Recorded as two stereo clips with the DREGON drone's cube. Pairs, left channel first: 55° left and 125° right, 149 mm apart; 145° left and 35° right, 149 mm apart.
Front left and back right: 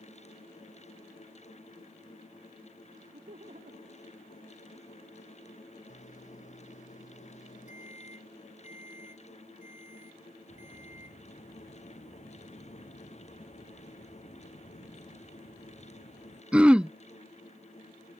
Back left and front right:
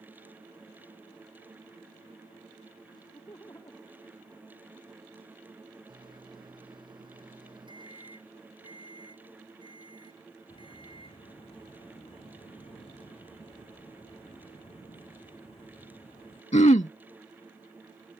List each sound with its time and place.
2.9 s laughter: 155° right; by 4.9 s 145° right
5.9 s a microwave: 25° left
10.5 s a bird: 95° left
16.5 s throat clearing: 155° left